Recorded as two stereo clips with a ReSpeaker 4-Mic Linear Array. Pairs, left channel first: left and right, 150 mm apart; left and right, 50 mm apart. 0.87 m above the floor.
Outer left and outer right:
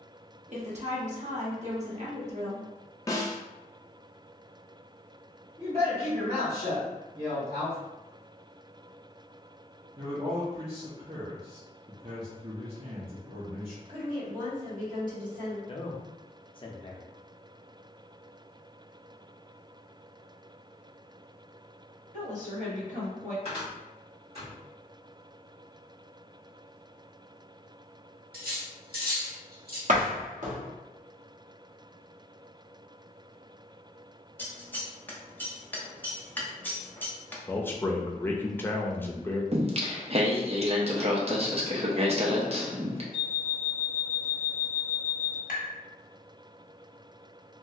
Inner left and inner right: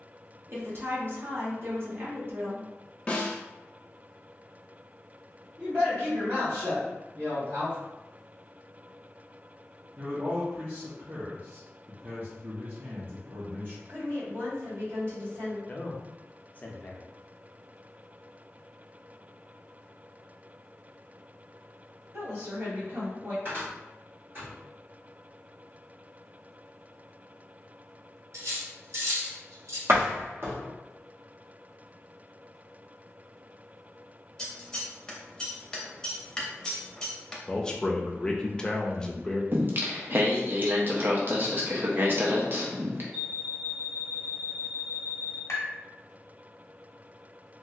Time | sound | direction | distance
0.5 | a woman speaking | 50° right (ahead or behind) | 1.1 m
3.1 | a snare drum | 20° left (ahead or behind) | 0.6 m
5.6 | a man speaking | 45° right (ahead or behind) | 1.3 m
10.0 | a man speaking | 40° right (ahead or behind) | 0.7 m
13.9 | a woman speaking | 55° right (ahead or behind) | 2.0 m
15.7 | a man speaking | 35° left (ahead or behind) | 0.5 m
22.1 | a woman speaking | 55° right (ahead or behind) | 1.4 m
23.4 | a cupboard door | 45° right (ahead or behind) | 1.7 m
28.3 | cutlery clinking | 80° right | 1.1 m
29.9 | a door slam | 55° right (ahead or behind) | 1.1 m
34.4 | scissors | 10° left (ahead or behind) | 0.7 m
37.5 | a man speaking | 15° left (ahead or behind) | 0.5 m
39.5 | singing | 45° right (ahead or behind) | 0.6 m
43.1 | an alarm clock | 25° right (ahead or behind) | 1.0 m
45.5 | tapping | 60° left (ahead or behind) | 0.8 m